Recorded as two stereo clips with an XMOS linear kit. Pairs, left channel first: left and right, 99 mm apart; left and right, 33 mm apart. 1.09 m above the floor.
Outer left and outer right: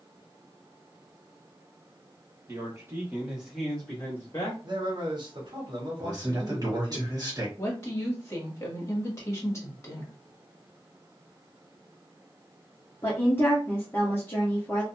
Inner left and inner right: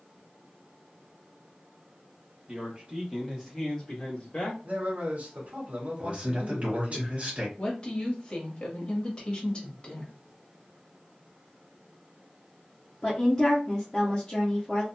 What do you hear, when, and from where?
2.5 s a man speaking: 35° right (ahead or behind), 1.3 m; by 4.5 s 35° left (ahead or behind), 1.1 m
4.6 s a man speaking: 50° right (ahead or behind), 1.2 m
6.0 s a man speaking: 40° right (ahead or behind), 1.3 m
7.6 s a woman speaking: 30° left (ahead or behind), 1.2 m
13.0 s a woman speaking: 20° left (ahead or behind), 0.7 m